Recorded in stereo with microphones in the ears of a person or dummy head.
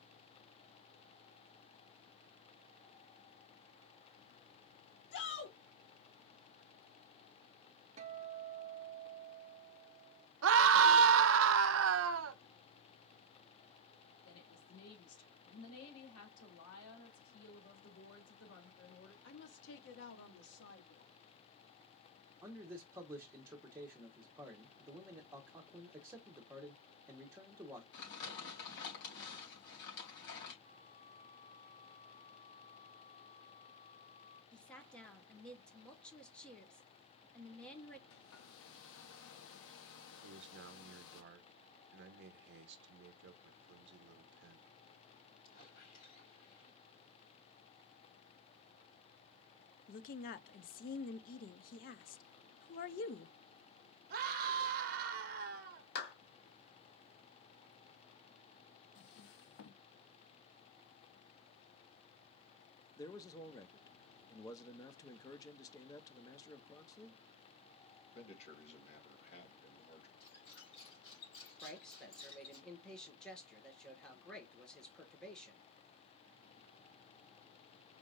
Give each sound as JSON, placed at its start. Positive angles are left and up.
{"t": 5.1, "sound": "a shout", "side_deg": 65, "distance_m": 0.9}
{"t": 8.0, "sound": "a guitar", "side_deg": -35, "distance_m": 0.6}
{"t": 10.4, "sound": "a scream", "side_deg": -75, "distance_m": 0.6}
{"t": 14.2, "sound": "a woman speaking", "side_deg": 85, "distance_m": 3.0}
{"t": 19.2, "sound": "a woman speaking", "side_deg": 65, "distance_m": 1.8}
{"t": 22.4, "sound": "a man speaking", "side_deg": -15, "distance_m": 0.8}
{"t": 27.9, "sound": "crumpling", "side_deg": 60, "distance_m": 3.5}
{"t": 30.6, "sound": "a flute", "side_deg": 50, "distance_m": 2.5}
{"t": 34.5, "sound": "a woman speaking", "side_deg": 10, "distance_m": 1.2}
{"t": 38.1, "sound": "a hair dryer", "side_deg": 70, "distance_m": 1.1}
{"t": 40.2, "sound": "a man speaking", "side_deg": -70, "distance_m": 0.6}
{"t": 45.5, "sound": "a squeak", "side_deg": 55, "distance_m": 4.0}
{"t": 49.9, "sound": "a woman speaking", "side_deg": 40, "distance_m": 0.5}
{"t": 54.1, "sound": "a scream", "side_deg": -50, "distance_m": 0.9}
{"t": 56.0, "sound": "a clap", "side_deg": 60, "distance_m": 1.8}
{"t": 59.0, "sound": "a drawer", "side_deg": 60, "distance_m": 0.8}
{"t": 63.0, "sound": "a man speaking", "side_deg": 20, "distance_m": 0.7}
{"t": 68.2, "sound": "a man speaking", "side_deg": 35, "distance_m": 2.0}
{"t": 70.2, "sound": "a squeak", "side_deg": 35, "distance_m": 3.0}
{"t": 71.6, "sound": "a man speaking", "side_deg": 5, "distance_m": 1.3}